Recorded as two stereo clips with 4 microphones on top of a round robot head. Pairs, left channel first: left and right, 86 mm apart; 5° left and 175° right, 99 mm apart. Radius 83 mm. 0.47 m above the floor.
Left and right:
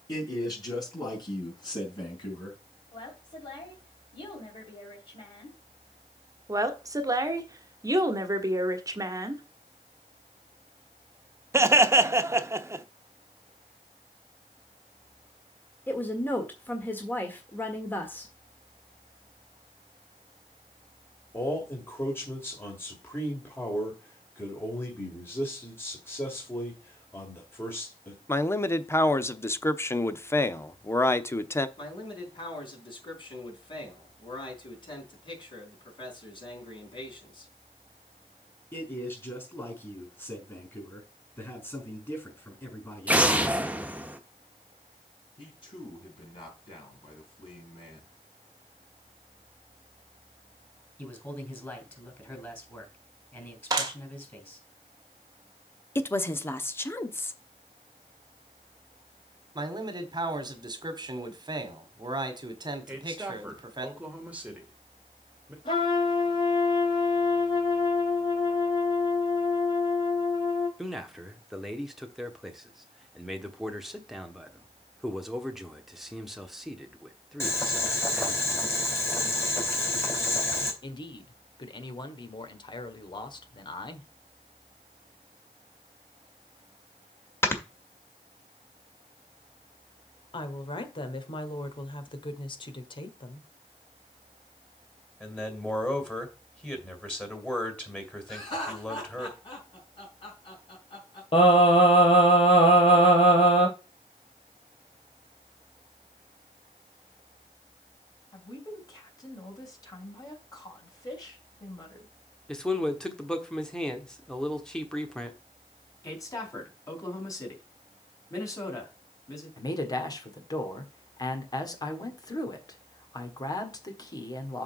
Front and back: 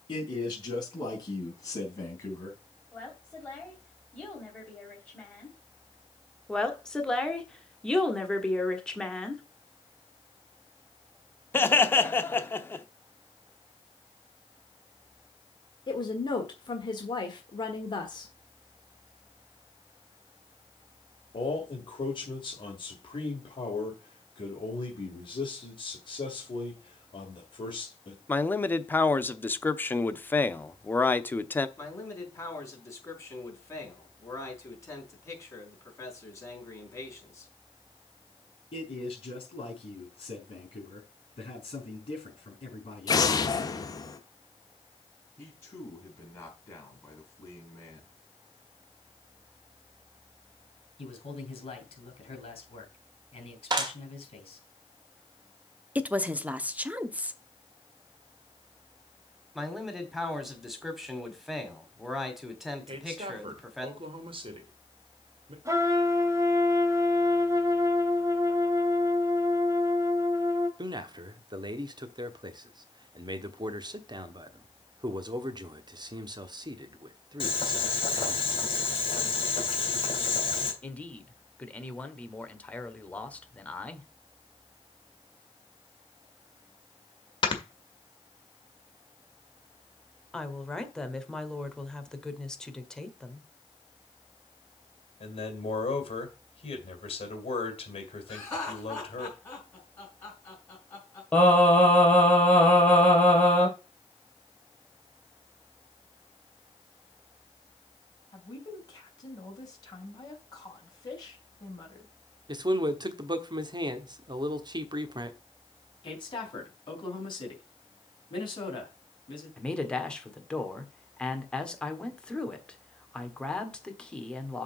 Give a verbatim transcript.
It is just like you, said Vancouver. Well, said Larry, you'll never be a rich man. Well, said Larry, you'll never be a rich man. It was a note from his wife running thus. All encroachments on supreme power could only be resisted successfully on the first... My limited powers of description would fail were I to attempt... My limited powers of description would fail were I to attempt a picture of the professor's angry impatience. It is just like you, said Vancouver, to have something different from everybody else. He too had been knocked down by the fleeing man. He was holding his light to look at her last work, and the expression of his face. It was his last chance. My limited powers of description would fail were I to attempt a picture Stafford, of the professor. Oklahoma City. Soon after, the ladies took their places and made the porter sit down by them, who was overjoyed to see himself seated with three. Indeed, could anyone be more entirely lost than I? I will write them if my lord will have the goodness to dictate them. And then, moreover, he had never said a word to make her think that he loved her. Uh... Have we been captained all this time by a codfish? They muttered. Miss Winwood took the book from his hands, a little cheap reprint. Kate Stafford, Oklahoma City. Minnesota. Visit. I made a dash for the door, and as I went through it, I grabbed the key and locked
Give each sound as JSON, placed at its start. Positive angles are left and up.
{"t": 0.1, "sound": "a man speaking", "azimuth_deg": 45, "distance_m": 4.0}
{"t": 2.9, "sound": "a woman speaking", "azimuth_deg": 80, "distance_m": 3.0}
{"t": 6.5, "sound": "a woman speaking", "azimuth_deg": -75, "distance_m": 1.5}
{"t": 11.5, "sound": "laughter", "azimuth_deg": -55, "distance_m": 0.9}
{"t": 15.9, "sound": "a woman speaking", "azimuth_deg": 30, "distance_m": 1.6}
{"t": 21.3, "sound": "a man speaking", "azimuth_deg": 30, "distance_m": 2.5}
{"t": 28.3, "sound": "a man speaking", "azimuth_deg": 60, "distance_m": 0.8}
{"t": 31.8, "sound": "a man speaking", "azimuth_deg": 60, "distance_m": 4.0}
{"t": 38.7, "sound": "a man speaking", "azimuth_deg": 30, "distance_m": 4.5}
{"t": 43.1, "sound": "an explosion", "azimuth_deg": -20, "distance_m": 0.9}
{"t": 45.4, "sound": "a man speaking", "azimuth_deg": 70, "distance_m": 4.0}
{"t": 51.0, "sound": "a man speaking", "azimuth_deg": 25, "distance_m": 4.0}
{"t": 53.7, "sound": "a clap", "azimuth_deg": -135, "distance_m": 1.9}
{"t": 56.0, "sound": "a woman speaking", "azimuth_deg": 120, "distance_m": 0.9}
{"t": 59.5, "sound": "a man speaking", "azimuth_deg": -90, "distance_m": 1.8}
{"t": 62.9, "sound": "a woman speaking", "azimuth_deg": -165, "distance_m": 2.0}
{"t": 65.7, "sound": "a trumpet", "azimuth_deg": 125, "distance_m": 2.0}
{"t": 70.8, "sound": "a man speaking", "azimuth_deg": -175, "distance_m": 1.2}
{"t": 77.4, "sound": "boiling", "azimuth_deg": 30, "distance_m": 3.5}
{"t": 80.8, "sound": "a man speaking", "azimuth_deg": 75, "distance_m": 1.4}
{"t": 87.4, "sound": "snoring", "azimuth_deg": 30, "distance_m": 1.8}
{"t": 90.3, "sound": "a woman speaking", "azimuth_deg": 85, "distance_m": 1.5}
{"t": 95.2, "sound": "a man speaking", "azimuth_deg": 20, "distance_m": 2.5}
{"t": 98.3, "sound": "laughter", "azimuth_deg": 60, "distance_m": 4.0}
{"t": 101.3, "sound": "singing", "azimuth_deg": 75, "distance_m": 3.5}
{"t": 108.3, "sound": "a woman speaking", "azimuth_deg": 50, "distance_m": 4.0}
{"t": 112.5, "sound": "a man speaking", "azimuth_deg": 170, "distance_m": 1.2}
{"t": 116.0, "sound": "a woman speaking", "azimuth_deg": 40, "distance_m": 3.5}
{"t": 119.6, "sound": "a man speaking", "azimuth_deg": 80, "distance_m": 1.8}